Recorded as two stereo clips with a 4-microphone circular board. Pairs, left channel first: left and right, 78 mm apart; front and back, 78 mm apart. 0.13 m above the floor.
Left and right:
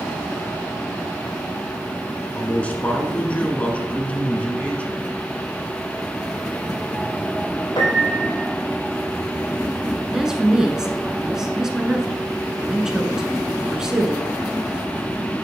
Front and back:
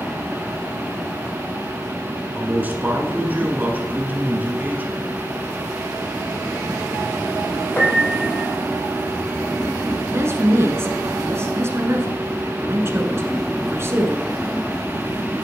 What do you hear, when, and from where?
2.4 s a man speaking: 145° left, 1.3 m
7.8 s a piano: 60° left, 1.9 m
10.1 s a woman speaking: 165° right, 1.4 m